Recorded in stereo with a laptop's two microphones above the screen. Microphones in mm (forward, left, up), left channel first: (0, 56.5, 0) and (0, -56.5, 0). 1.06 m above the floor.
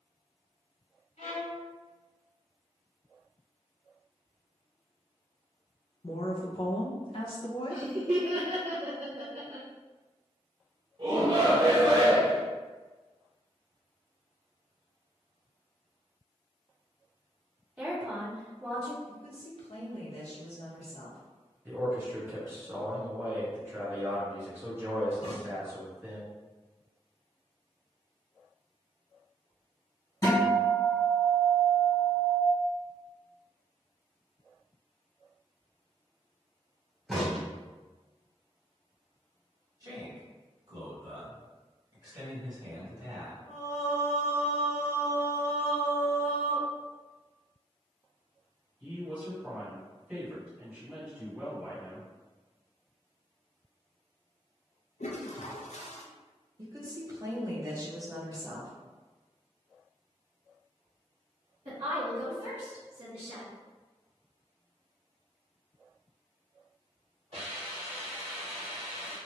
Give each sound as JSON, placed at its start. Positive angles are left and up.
{"t": 1.2, "sound": "a violin", "side_deg": 80, "distance_m": 1.2}
{"t": 6.0, "sound": "a woman speaking", "side_deg": 55, "distance_m": 0.7}
{"t": 7.7, "sound": "laughter", "side_deg": -70, "distance_m": 0.7}
{"t": 11.0, "sound": "a shout", "side_deg": -45, "distance_m": 1.5}
{"t": 17.8, "sound": "a woman speaking", "side_deg": -10, "distance_m": 0.9}
{"t": 19.1, "sound": "a woman speaking", "side_deg": 65, "distance_m": 1.0}
{"t": 21.6, "sound": "a man speaking", "side_deg": -15, "distance_m": 0.8}
{"t": 25.2, "sound": "a crack", "side_deg": 60, "distance_m": 1.1}
{"t": 30.2, "sound": "a guitar", "side_deg": 30, "distance_m": 1.8}
{"t": 37.1, "sound": "a crack", "side_deg": 0, "distance_m": 1.1}
{"t": 39.8, "sound": "a man speaking", "side_deg": -30, "distance_m": 1.4}
{"t": 43.5, "sound": "singing", "side_deg": 25, "distance_m": 0.6}
{"t": 48.8, "sound": "a woman speaking", "side_deg": -10, "distance_m": 1.2}
{"t": 55.0, "sound": "a toilet flushing", "side_deg": 80, "distance_m": 0.5}
{"t": 56.6, "sound": "a woman speaking", "side_deg": -30, "distance_m": 0.6}
{"t": 61.6, "sound": "a woman speaking", "side_deg": -45, "distance_m": 1.3}
{"t": 67.3, "sound": "a hiss", "side_deg": -60, "distance_m": 1.5}